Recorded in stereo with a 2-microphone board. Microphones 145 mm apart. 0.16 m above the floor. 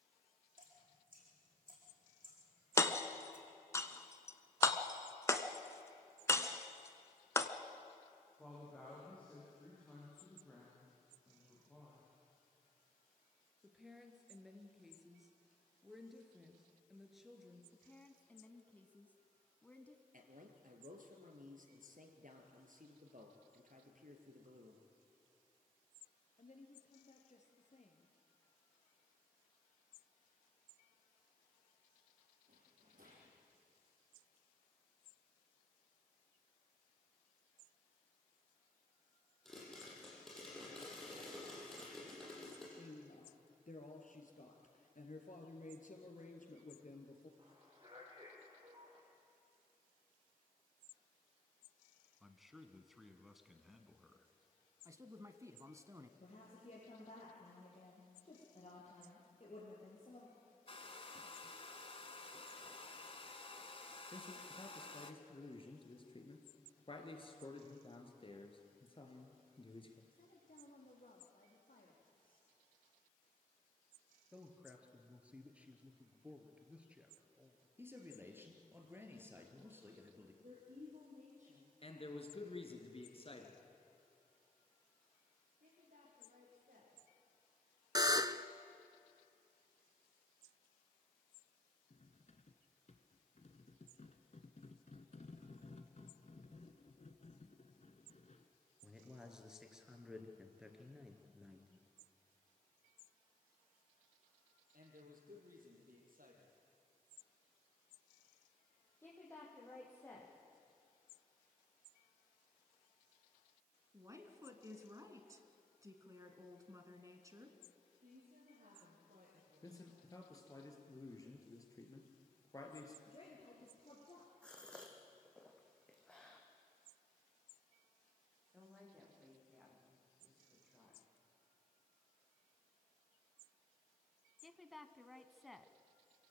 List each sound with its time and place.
0.6 s dripping: 75° right (ahead or behind), 7 m
2.8 s hammering: 20° left (ahead or behind), 1.0 m
8.4 s a woman speaking: 10° left (ahead or behind), 7 m
13.6 s a woman speaking: centre (ahead or behind), 3 m
17.7 s a woman speaking: 10° left (ahead or behind), 1.1 m
20.1 s a man speaking: 70° right (ahead or behind), 3.5 m
26.4 s a woman speaking: 55° left (ahead or behind), 3 m
32.5 s a rattle: 75° right (ahead or behind), 7 m
39.5 s a pop: 5° left (ahead or behind), 6.5 m
42.8 s a woman speaking: 60° left (ahead or behind), 3 m
47.4 s a man speaking: 35° right (ahead or behind), 7 m
52.2 s a man speaking: centre (ahead or behind), 1.4 m
54.9 s a man speaking: 20° right (ahead or behind), 1.0 m
56.2 s a woman speaking: 45° left (ahead or behind), 4.5 m
60.7 s a hair dryer: 40° left (ahead or behind), 1.3 m
64.1 s a man speaking: 40° left (ahead or behind), 3 m
70.1 s a woman speaking: 75° left (ahead or behind), 6 m
74.3 s a man speaking: 10° right (ahead or behind), 3 m
77.8 s a man speaking: 15° right (ahead or behind), 3 m
80.4 s a woman speaking: 60° right (ahead or behind), 5.5 m
81.8 s a man speaking: 40° left (ahead or behind), 3 m
85.6 s a woman speaking: 80° right, 8.5 m
88.0 s a buzzer: 30° right (ahead or behind), 0.7 m
91.9 s cutlery clinking: 55° left (ahead or behind), 1.3 m
98.8 s a man speaking: 5° right (ahead or behind), 3 m
104.7 s a man speaking: 75° right (ahead or behind), 4.5 m
109.0 s a woman speaking: 15° left (ahead or behind), 5.5 m
113.9 s a woman speaking: 20° right (ahead or behind), 2 m
118.0 s a woman speaking: 75° right (ahead or behind), 5.5 m
119.6 s a man speaking: 25° left (ahead or behind), 3 m
123.0 s a woman speaking: 40° left (ahead or behind), 3 m
124.4 s a gasp: 5° left (ahead or behind), 3 m
128.5 s a woman speaking: centre (ahead or behind), 8.5 m
134.4 s a woman speaking: centre (ahead or behind), 1.1 m